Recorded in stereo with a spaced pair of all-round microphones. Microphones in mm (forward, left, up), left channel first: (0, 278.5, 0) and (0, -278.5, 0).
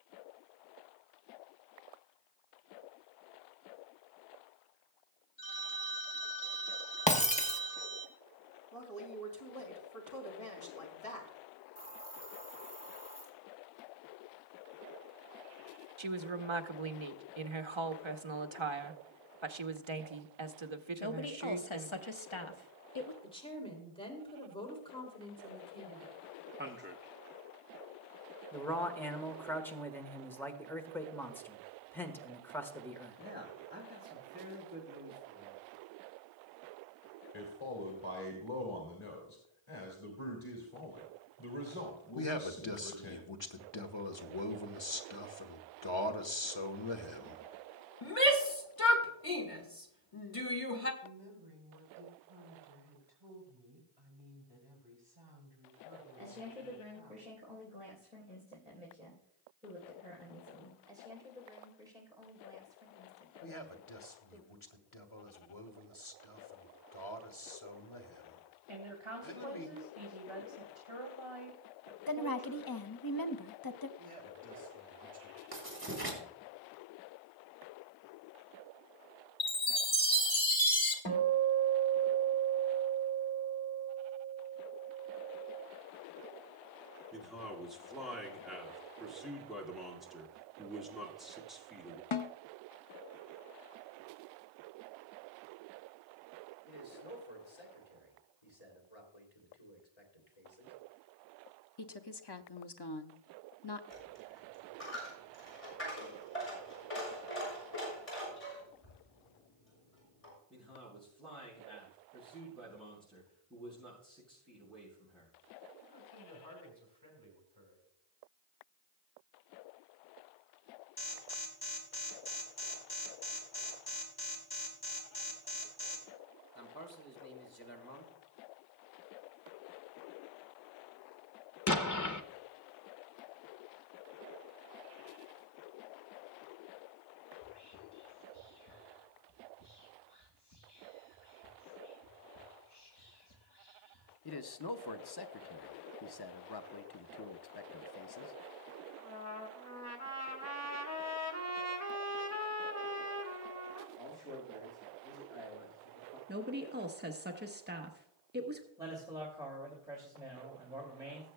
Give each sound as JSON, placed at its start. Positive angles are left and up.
{"t": 5.4, "sound": "a phone ringing", "side_deg": 80, "distance_m": 1.3}
{"t": 7.1, "sound": "breaking glass", "side_deg": 10, "distance_m": 1.0}
{"t": 8.7, "sound": "a woman speaking", "side_deg": 75, "distance_m": 3.0}
{"t": 11.8, "sound": "a hiss", "side_deg": -15, "distance_m": 2.5}
{"t": 16.0, "sound": "a woman speaking", "side_deg": -55, "distance_m": 0.9}
{"t": 21.0, "sound": "a woman speaking", "side_deg": 55, "distance_m": 1.0}
{"t": 23.2, "sound": "a woman speaking", "side_deg": 10, "distance_m": 3.0}
{"t": 26.6, "sound": "a man speaking", "side_deg": -20, "distance_m": 0.7}
{"t": 28.5, "sound": "a man speaking", "side_deg": 5, "distance_m": 1.2}
{"t": 33.2, "sound": "a man speaking", "side_deg": -15, "distance_m": 2.0}
{"t": 37.3, "sound": "a man speaking", "side_deg": 60, "distance_m": 2.0}
{"t": 42.1, "sound": "a man speaking", "side_deg": 50, "distance_m": 1.1}
{"t": 48.0, "sound": "a shout", "side_deg": 70, "distance_m": 1.7}
{"t": 51.0, "sound": "a woman speaking", "side_deg": -40, "distance_m": 5.5}
{"t": 56.2, "sound": "a woman speaking", "side_deg": -10, "distance_m": 4.0}
{"t": 60.9, "sound": "a woman speaking", "side_deg": -5, "distance_m": 3.5}
{"t": 63.4, "sound": "a man speaking", "side_deg": 55, "distance_m": 1.5}
{"t": 68.7, "sound": "a woman speaking", "side_deg": -55, "distance_m": 1.9}
{"t": 72.1, "sound": "a woman speaking", "side_deg": 40, "distance_m": 0.6}
{"t": 74.0, "sound": "a man speaking", "side_deg": -15, "distance_m": 6.0}
{"t": 75.5, "sound": "writing", "side_deg": -20, "distance_m": 3.5}
{"t": 79.4, "sound": "a chime", "side_deg": 70, "distance_m": 1.3}
{"t": 81.0, "sound": "a guitar", "side_deg": 70, "distance_m": 2.5}
{"t": 87.1, "sound": "a man speaking", "side_deg": 0, "distance_m": 2.0}
{"t": 92.1, "sound": "a snare drum", "side_deg": 60, "distance_m": 0.7}
{"t": 96.7, "sound": "a man speaking", "side_deg": 75, "distance_m": 3.0}
{"t": 101.8, "sound": "a woman speaking", "side_deg": 45, "distance_m": 0.8}
{"t": 103.9, "sound": "a dropped coin", "side_deg": 85, "distance_m": 6.5}
{"t": 110.5, "sound": "a man speaking", "side_deg": 0, "distance_m": 6.5}
{"t": 115.8, "sound": "a man speaking", "side_deg": -45, "distance_m": 4.5}
{"t": 121.0, "sound": "an alarm", "side_deg": 40, "distance_m": 2.5}
{"t": 126.5, "sound": "a man speaking", "side_deg": 20, "distance_m": 2.0}
{"t": 131.7, "sound": "an explosion", "side_deg": 30, "distance_m": 0.8}
{"t": 137.3, "sound": "whispering", "side_deg": 45, "distance_m": 1.2}
{"t": 144.2, "sound": "a man speaking", "side_deg": 45, "distance_m": 0.6}
{"t": 149.0, "sound": "a trumpet", "side_deg": 25, "distance_m": 1.3}
{"t": 154.0, "sound": "a man speaking", "side_deg": 65, "distance_m": 5.0}
{"t": 156.3, "sound": "a woman speaking", "side_deg": -20, "distance_m": 1.0}
{"t": 158.8, "sound": "a man speaking", "side_deg": -5, "distance_m": 2.5}